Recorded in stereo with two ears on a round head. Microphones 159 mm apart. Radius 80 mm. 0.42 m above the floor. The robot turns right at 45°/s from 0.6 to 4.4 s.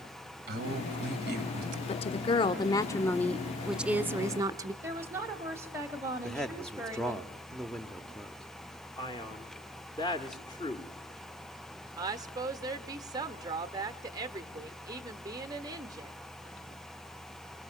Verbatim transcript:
I will believe you. But to the girl, the matrimony, which is or is not to be... There was not a worse vagabond. The head was withdrawn, and the window closed. Ion, that is crude. I suppose there'd be some drawback to everything, even being an engine.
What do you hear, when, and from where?
0.5 s a man speaking: 105° right, 2 m; by 1.8 s 55° right, 2 m
1.9 s a woman speaking: 105° left, 0.9 m; by 4.7 s 145° right, 0.9 m
4.8 s a woman speaking: 15° right (ahead or behind), 2 m
6.2 s a man speaking: centre (ahead or behind), 0.8 m
9.0 s a man speaking: 25° left (ahead or behind), 1.4 m
12.0 s a woman speaking: 20° right (ahead or behind), 0.9 m